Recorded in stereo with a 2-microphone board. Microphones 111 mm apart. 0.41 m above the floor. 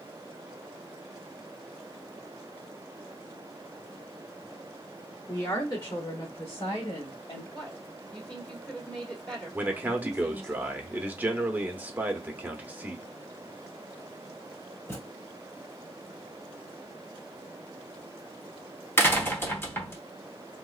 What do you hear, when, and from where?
5.3 s a woman speaking: 25° left (ahead or behind), 1.0 m; by 7.4 s 55° left (ahead or behind), 1.8 m
7.5 s a woman speaking: 5° left (ahead or behind), 1.4 m
9.5 s a man speaking: 15° right (ahead or behind), 0.8 m
14.9 s a thud: 25° left (ahead or behind), 0.9 m
19.0 s a door slam: 20° left (ahead or behind), 0.9 m